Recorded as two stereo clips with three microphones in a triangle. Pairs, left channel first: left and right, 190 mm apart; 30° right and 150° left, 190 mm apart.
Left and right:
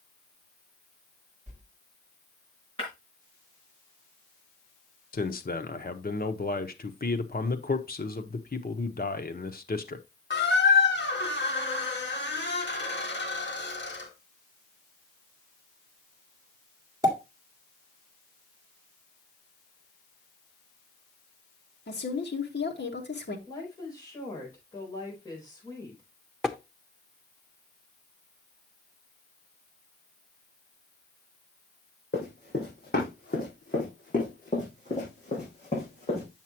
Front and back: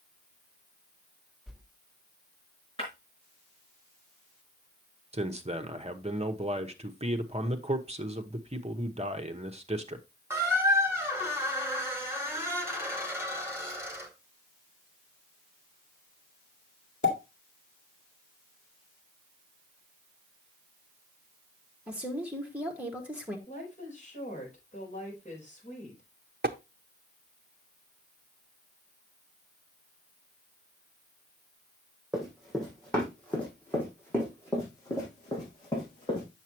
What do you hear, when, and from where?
1.5 s a whoosh: 120° right, 0.7 m
2.8 s breaking glass: 30° left, 5 m
5.1 s a man speaking: 105° left, 0.8 m
10.3 s a squeak: 75° left, 1.6 m
17.0 s a pop: 20° right, 2 m
21.9 s a woman speaking: 65° left, 1.7 m
23.5 s a woman speaking: 20° left, 4 m
26.4 s tapping: straight behind, 0.6 m
32.1 s running footsteps: 60° left, 4 m; by 36.3 s 35° left, 5 m